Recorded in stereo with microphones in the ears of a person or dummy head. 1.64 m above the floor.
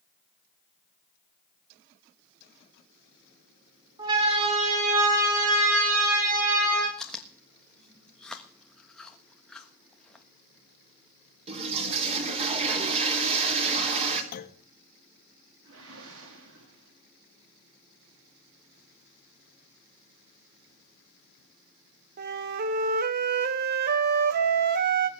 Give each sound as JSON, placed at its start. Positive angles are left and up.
{"t": 4.0, "sound": "a siren", "side_deg": -30, "distance_m": 8.0}
{"t": 7.0, "sound": "chewing", "side_deg": 0, "distance_m": 1.4}
{"t": 11.5, "sound": "a toilet flushing", "side_deg": -30, "distance_m": 3.5}
{"t": 14.3, "sound": "a clunk", "side_deg": 50, "distance_m": 1.4}
{"t": 15.6, "sound": "a whoosh", "side_deg": -75, "distance_m": 3.0}
{"t": 22.2, "sound": "a flute", "side_deg": -50, "distance_m": 1.1}